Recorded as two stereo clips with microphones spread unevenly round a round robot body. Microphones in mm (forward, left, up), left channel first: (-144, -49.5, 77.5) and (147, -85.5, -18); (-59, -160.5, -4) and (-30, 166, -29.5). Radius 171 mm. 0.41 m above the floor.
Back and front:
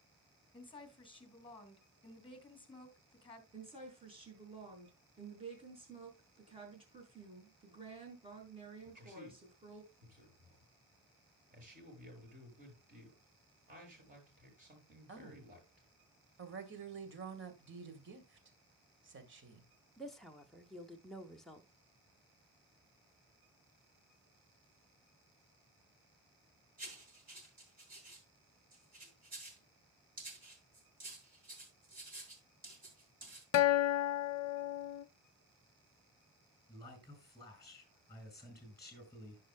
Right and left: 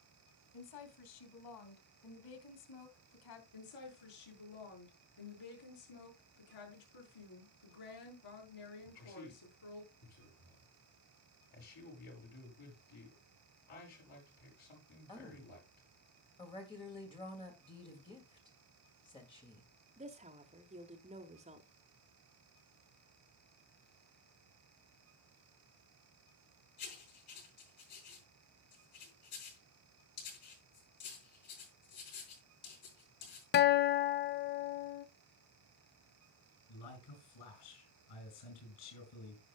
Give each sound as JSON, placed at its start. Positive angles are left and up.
{"t": 0.5, "sound": "a woman speaking", "azimuth_deg": -110, "distance_m": 3.0}
{"t": 3.5, "sound": "a woman speaking", "azimuth_deg": -75, "distance_m": 5.5}
{"t": 8.8, "sound": "a man speaking", "azimuth_deg": -65, "distance_m": 8.0}
{"t": 15.1, "sound": "a woman speaking", "azimuth_deg": -20, "distance_m": 2.5}
{"t": 20.0, "sound": "a woman speaking", "azimuth_deg": 45, "distance_m": 0.9}
{"t": 26.8, "sound": "writing", "azimuth_deg": -65, "distance_m": 8.0}
{"t": 33.5, "sound": "a guitar", "azimuth_deg": -155, "distance_m": 0.5}
{"t": 36.7, "sound": "a man speaking", "azimuth_deg": -105, "distance_m": 6.0}